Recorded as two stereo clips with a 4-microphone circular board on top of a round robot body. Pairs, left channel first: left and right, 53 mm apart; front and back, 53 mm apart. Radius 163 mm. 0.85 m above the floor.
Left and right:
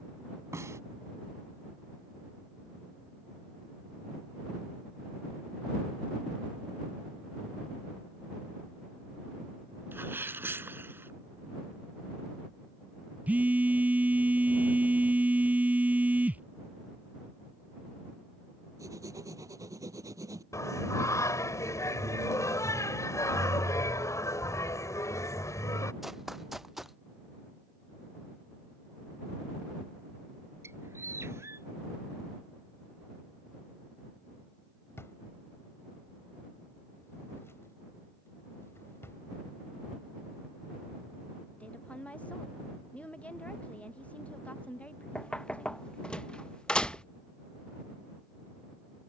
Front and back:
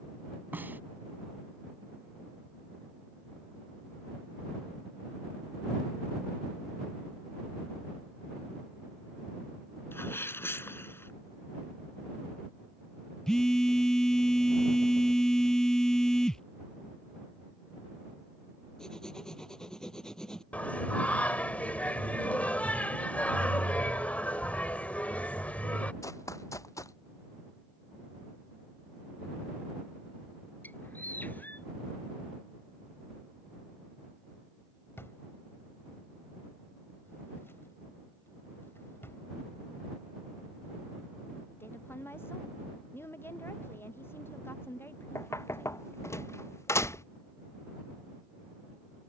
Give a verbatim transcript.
Upon my soul. Knew him again directly, and he seemed to have got some very pretty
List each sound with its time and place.
0.5 s a snare drum: 125° right
9.9 s a sneeze: 40° right
13.3 s a phone buzzing: 70° right
18.8 s writing: 75° right
20.5 s singing: 65° left
26.0 s running footsteps: 5° right
30.6 s a bird: 55° right
35.0 s a drawer: 45° left
41.6 s a woman speaking: 30° left
45.1 s knocking: 20° left